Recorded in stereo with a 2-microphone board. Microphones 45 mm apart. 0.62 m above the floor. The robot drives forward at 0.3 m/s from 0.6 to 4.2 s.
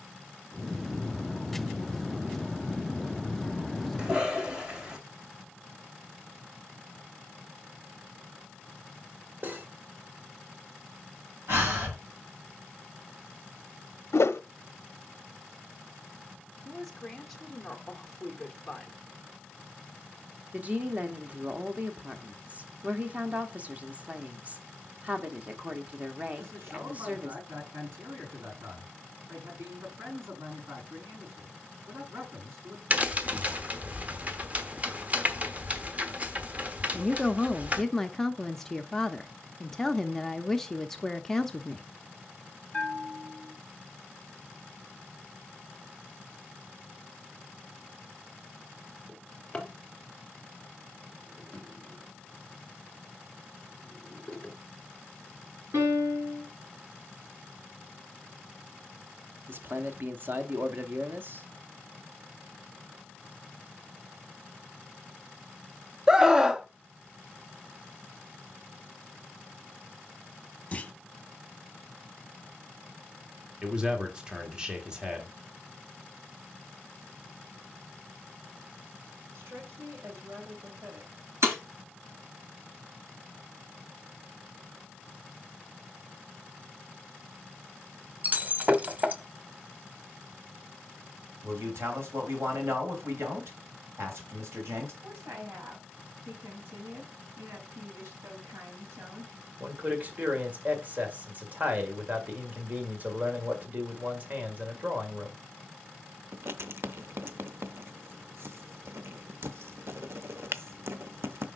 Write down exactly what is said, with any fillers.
Grandchildren are awfully good fun. The genie led him through all the apartments, where he found officers and slaves, habited according to their rank and the service. That, that anterior to that time, they had been the friends of manufacturing industry, without reference to it. When you go home, give my compliments to your father, and tell him that I wish he would square accounts with me. This planet be inside the orbit of Uranus? It was Everett's turn to shake his head. It strikes me as rather pathetic. Will you tell us what we want to know if we don't? Asked Mister Jenks. Of course I have, he continued, in a peevish though kind tone. One could experience excess and satiety without the inconvenience of learning what to do with one's hands in a drawing room.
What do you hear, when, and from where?
4.0 s a cough: 25° right (ahead or behind), 4 m
9.4 s cutlery clinking: 45° right (ahead or behind), 1.5 m
11.5 s breathing: 50° right (ahead or behind), 3.5 m
14.1 s a whoosh: 75° left (ahead or behind), 0.5 m
16.6 s a woman speaking: 5° left (ahead or behind), 1.7 m
20.5 s a woman speaking: 35° right (ahead or behind), 1.2 m
26.4 s a man speaking: 80° right, 5.5 m
32.9 s a crack: 35° right (ahead or behind), 1.1 m
36.9 s a woman speaking: 10° left (ahead or behind), 0.6 m
42.7 s a bell: 15° left (ahead or behind), 2 m
49.1 s a drawer: 20° left (ahead or behind), 2 m
55.7 s a piano: 85° right, 4.5 m
59.5 s a man speaking: 50° right (ahead or behind), 0.9 m
66.1 s a scream: 20° right (ahead or behind), 0.5 m
70.7 s a clunk: 25° left (ahead or behind), 1.0 m
73.6 s a man speaking: 20° right (ahead or behind), 1.7 m
79.3 s a woman speaking: 70° right (ahead or behind), 3.5 m
81.4 s breaking glass: 90° right, 3.5 m
88.2 s breaking glass: 35° right (ahead or behind), 1.1 m
91.4 s a man speaking: 75° right (ahead or behind), 3 m
95.0 s a woman speaking: 60° right (ahead or behind), 4 m
99.6 s a man speaking: 40° right (ahead or behind), 2.0 m
106.3 s writing: 60° right (ahead or behind), 0.6 m